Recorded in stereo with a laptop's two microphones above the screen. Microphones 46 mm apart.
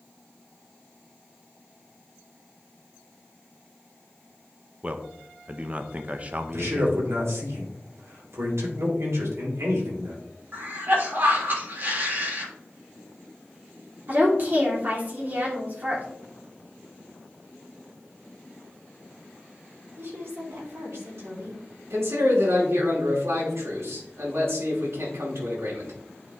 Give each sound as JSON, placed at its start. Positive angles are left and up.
{"t": 4.8, "sound": "a man speaking", "side_deg": -30, "distance_m": 0.8}
{"t": 6.5, "sound": "a man speaking", "side_deg": -85, "distance_m": 3.0}
{"t": 10.5, "sound": "a cough", "side_deg": -50, "distance_m": 3.0}
{"t": 14.1, "sound": "a woman speaking", "side_deg": -45, "distance_m": 3.0}
{"t": 20.0, "sound": "a woman speaking", "side_deg": -75, "distance_m": 3.0}
{"t": 21.9, "sound": "a man speaking", "side_deg": -80, "distance_m": 3.0}